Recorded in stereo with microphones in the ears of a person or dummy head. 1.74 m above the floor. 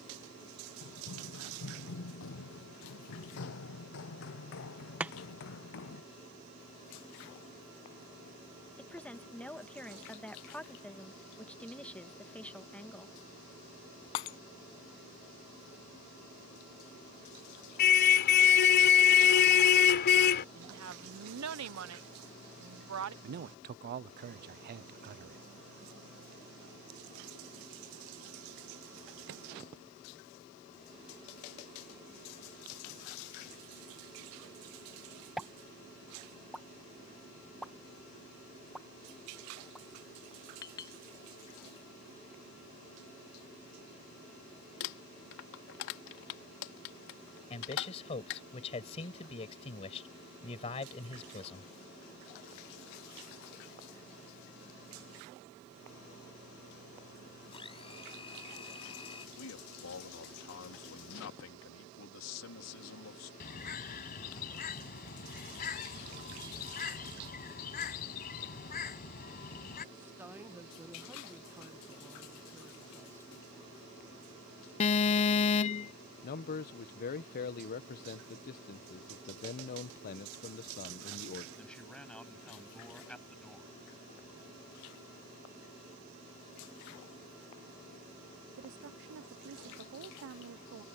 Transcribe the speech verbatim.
It presents no appearance of that prognathism which diminishes the facial angle. I know it took all the courage I had to utter it. Ambitious hopes, which had seemed to be extinguished, revived in his bosom. Numbers which very fairly represent the distances of the then known planets from the sun in the order. Then she ran out and found Vor at the door. The destruction of the fleet of the whole family of Thor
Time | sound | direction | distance
0.8 | running footsteps | 60° left (ahead or behind) | ?
5.0 | chopping | 10° right (ahead or behind) | ?
8.8 | a woman speaking | 5° left (ahead or behind) | ?
14.2 | breaking glass | 25° left (ahead or behind) | ?
17.8 | a car horn | 50° left (ahead or behind) | ?
20.6 | a woman speaking | 80° right | ?
23.2 | a man speaking | 50° right (ahead or behind) | ?
29.3 | a microwave | 50° right (ahead or behind) | ?
35.4 | a pop | centre (ahead or behind) | ?
40.6 | a clink | 15° left (ahead or behind) | ?
44.8 | crumpling | 70° left (ahead or behind) | ?
47.5 | a man speaking | 35° left (ahead or behind) | ?
57.5 | a blender | 25° left (ahead or behind) | ?
59.4 | a man speaking | 85° left | ?
63.4 | a bird | 50° left (ahead or behind) | ?
70.0 | a woman speaking | 10° right (ahead or behind) | ?
74.8 | an alarm | 35° left (ahead or behind) | ?
76.2 | a man speaking | 50° left (ahead or behind) | ?
81.6 | a man speaking | centre (ahead or behind) | ?
88.5 | a woman speaking | 70° right (ahead or behind) | ?